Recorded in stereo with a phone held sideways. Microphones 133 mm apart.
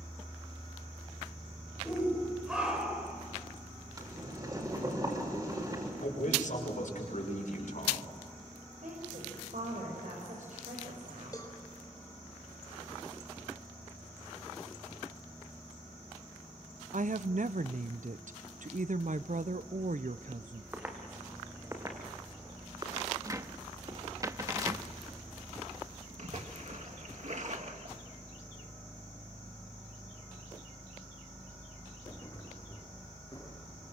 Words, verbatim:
I wish some of us could relieve you, Tom. Thank you, Father, got such treasures now. I have never named it to either my brother or your cousin.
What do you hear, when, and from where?
1.8 s a shout: 5° right (ahead or behind), 7 m; by 3.1 s 10° right (ahead or behind), 6.5 m
4.0 s boiling: 30° right (ahead or behind), 6.5 m
6.0 s a man speaking: 75° left (ahead or behind), 6.5 m
8.8 s a woman speaking: 85° right, 5.5 m
11.3 s a cowbell: 25° left (ahead or behind), 3.5 m
16.9 s a woman speaking: 70° right (ahead or behind), 0.6 m
20.7 s footsteps: 15° right (ahead or behind), 4 m; by 24.1 s 40° right (ahead or behind), 4 m
23.2 s a cupboard door: 25° right (ahead or behind), 1.0 m
26.2 s a splash: 65° right (ahead or behind), 2 m
32.1 s a thud: 25° left (ahead or behind), 9 m